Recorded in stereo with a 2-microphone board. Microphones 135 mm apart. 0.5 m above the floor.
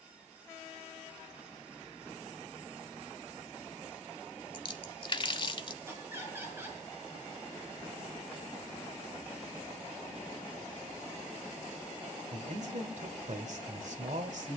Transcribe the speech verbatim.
The incident took place in a small sea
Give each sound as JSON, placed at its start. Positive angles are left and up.
{"t": 4.5, "sound": "a splash", "side_deg": 40, "distance_m": 0.6}
{"t": 5.9, "sound": "laughter", "side_deg": -20, "distance_m": 7.0}
{"t": 12.3, "sound": "a man speaking", "side_deg": -65, "distance_m": 1.5}